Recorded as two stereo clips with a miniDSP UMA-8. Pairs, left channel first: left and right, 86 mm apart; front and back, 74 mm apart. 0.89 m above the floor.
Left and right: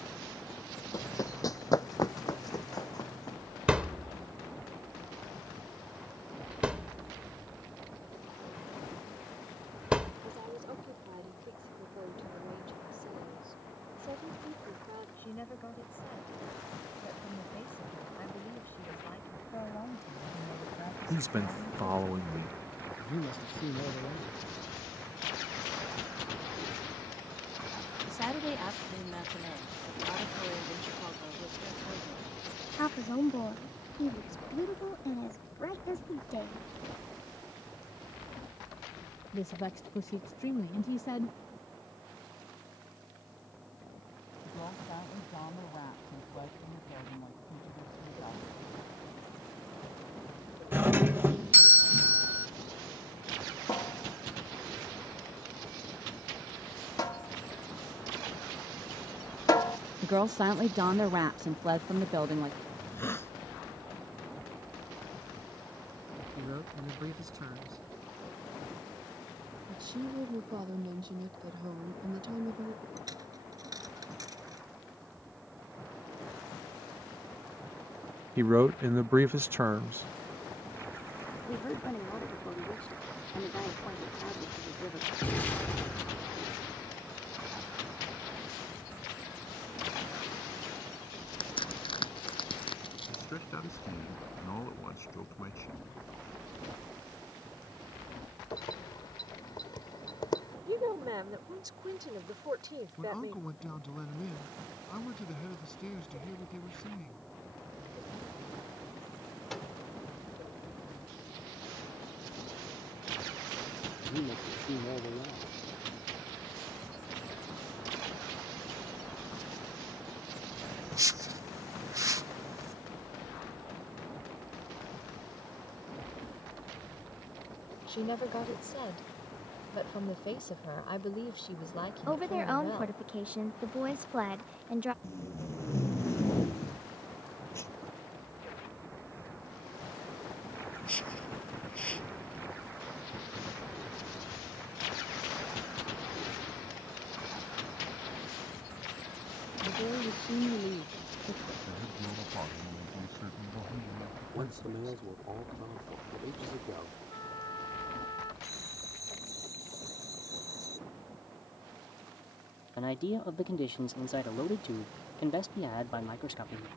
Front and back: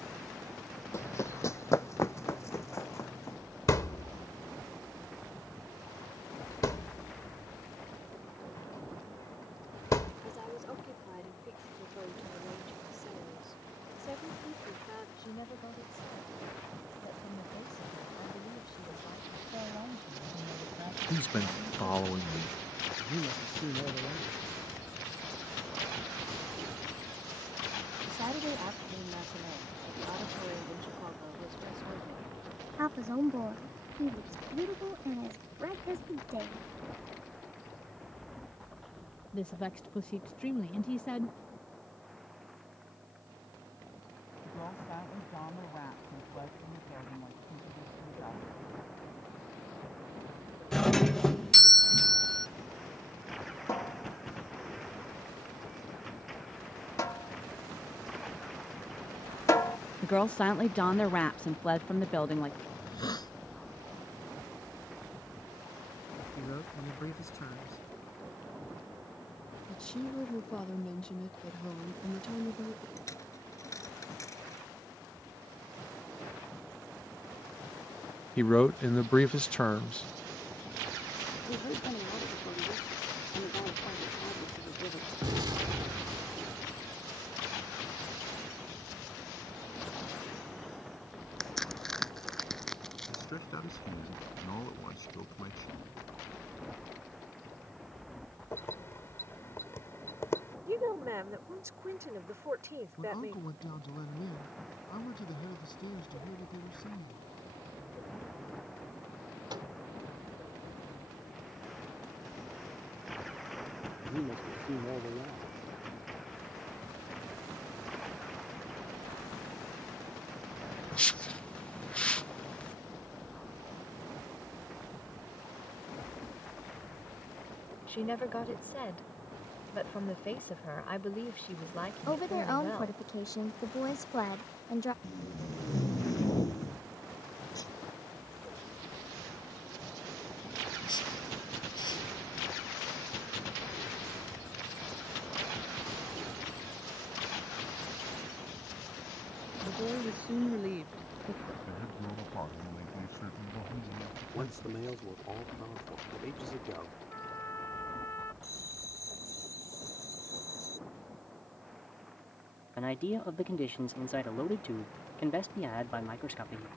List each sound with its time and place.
0.9 s running footsteps: 45° left; by 3.4 s 50° left
3.7 s a thud: 15° right
10.2 s a woman speaking: 95° right
15.2 s a woman speaking: 25° left
19.5 s a woman speaking: 145° left
21.1 s a man speaking: 55° right
23.0 s a man speaking: 90° left
28.1 s a woman speaking: 175° right
32.8 s a woman speaking: 135° left
39.3 s a woman speaking: 70° left
44.5 s a woman speaking: 60° left
50.7 s a doorbell: 75° right
53.7 s a cupboard door: 45° left
60.0 s a woman speaking: 70° right
62.8 s a hiss: 30° left
66.3 s a man speaking: 45° right
69.7 s a woman speaking: 75° right
73.0 s a dropped coin: 45° right
78.4 s a man speaking: 60° right
81.5 s a woman speaking: 20° left
85.2 s an explosion: 160° left
91.4 s a crack: 85° left
93.1 s a man speaking: 35° left
98.5 s keys jangling: 55° left
100.7 s a woman speaking: 130° right
103.0 s a man speaking: 10° left
109.5 s a microwave: straight behind
114.0 s a man speaking: 115° left
120.9 s a whoosh: 65° right
127.9 s a woman speaking: 70° left
132.1 s a woman speaking: 20° right
135.0 s tape being pulled: 30° left
140.8 s a whoosh: 15° left
149.6 s a woman speaking: 110° left
151.7 s a man speaking: 50° right
154.3 s a man speaking: 85° right
157.1 s a trumpet: 55° left
158.4 s a bell: 45° right
162.8 s a man speaking: 65° left